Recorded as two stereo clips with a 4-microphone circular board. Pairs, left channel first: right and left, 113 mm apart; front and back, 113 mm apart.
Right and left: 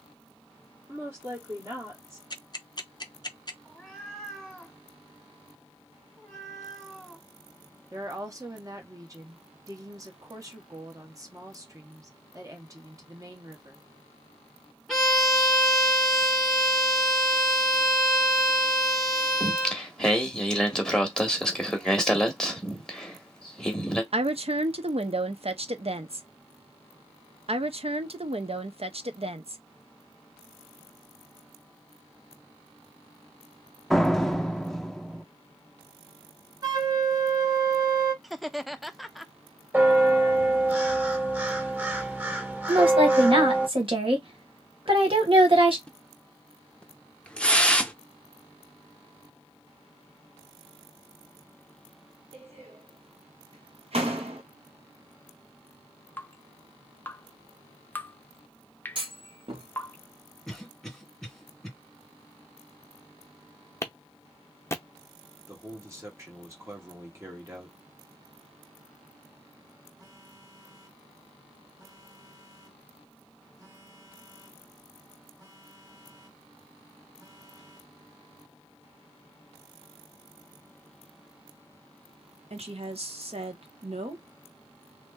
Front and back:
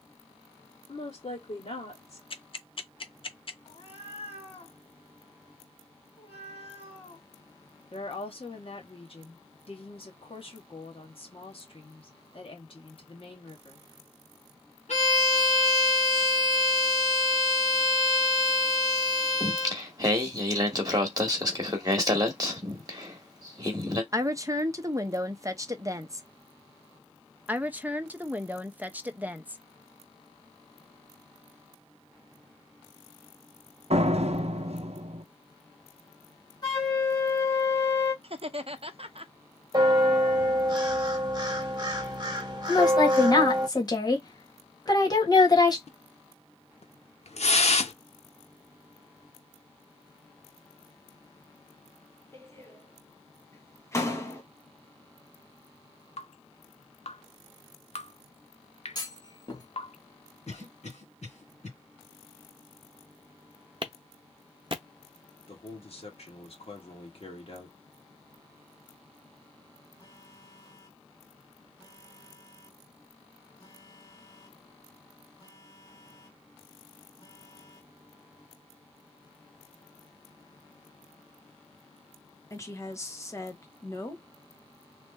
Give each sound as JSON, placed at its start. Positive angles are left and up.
{"t": 0.9, "sound": "a woman speaking", "azimuth_deg": 30, "distance_m": 1.7}
{"t": 2.3, "sound": "ticking", "azimuth_deg": -40, "distance_m": 0.5}
{"t": 3.6, "sound": "a cat meowing", "azimuth_deg": 0, "distance_m": 2.0}
{"t": 7.9, "sound": "a woman speaking", "azimuth_deg": 30, "distance_m": 1.1}
{"t": 14.9, "sound": "a violin", "azimuth_deg": -5, "distance_m": 1.7}
{"t": 19.4, "sound": "singing", "azimuth_deg": -170, "distance_m": 1.1}
{"t": 24.1, "sound": "a woman speaking", "azimuth_deg": 120, "distance_m": 0.6}
{"t": 27.5, "sound": "a woman speaking", "azimuth_deg": 105, "distance_m": 0.5}
{"t": 33.9, "sound": "a door slam", "azimuth_deg": 180, "distance_m": 0.5}
{"t": 36.6, "sound": "a flute", "azimuth_deg": 45, "distance_m": 1.5}
{"t": 38.2, "sound": "laughter", "azimuth_deg": 180, "distance_m": 0.6}
{"t": 39.7, "sound": "a bell", "azimuth_deg": 160, "distance_m": 0.9}
{"t": 42.7, "sound": "a woman speaking", "azimuth_deg": 55, "distance_m": 1.4}
{"t": 45.9, "sound": "a splash", "azimuth_deg": -10, "distance_m": 0.6}
{"t": 52.3, "sound": "a door slam", "azimuth_deg": 65, "distance_m": 1.3}
{"t": 56.2, "sound": "dripping", "azimuth_deg": -20, "distance_m": 0.5}
{"t": 59.0, "sound": "a clunk", "azimuth_deg": 55, "distance_m": 1.3}
{"t": 60.5, "sound": "a cough", "azimuth_deg": -5, "distance_m": 1.7}
{"t": 63.8, "sound": "a clap", "azimuth_deg": -150, "distance_m": 0.6}
{"t": 65.5, "sound": "a man speaking", "azimuth_deg": 25, "distance_m": 1.5}
{"t": 70.0, "sound": "a phone buzzing", "azimuth_deg": 35, "distance_m": 1.9}
{"t": 82.5, "sound": "a woman speaking", "azimuth_deg": 65, "distance_m": 1.2}